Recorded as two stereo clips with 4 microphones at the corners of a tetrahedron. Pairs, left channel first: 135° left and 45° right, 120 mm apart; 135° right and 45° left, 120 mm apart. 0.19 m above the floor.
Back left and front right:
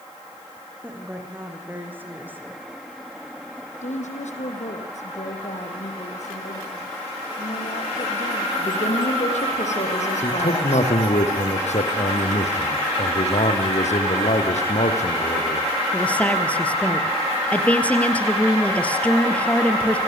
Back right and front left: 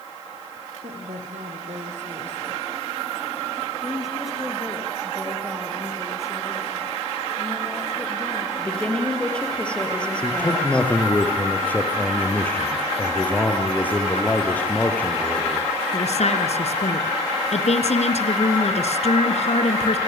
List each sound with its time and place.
0.8 s a woman speaking: 30° left, 8 m
3.8 s a woman speaking: 130° left, 5.5 m
8.6 s a woman speaking: 145° left, 6 m
10.2 s a man speaking: 150° left, 5.5 m
15.9 s a woman speaking: 145° right, 3.5 m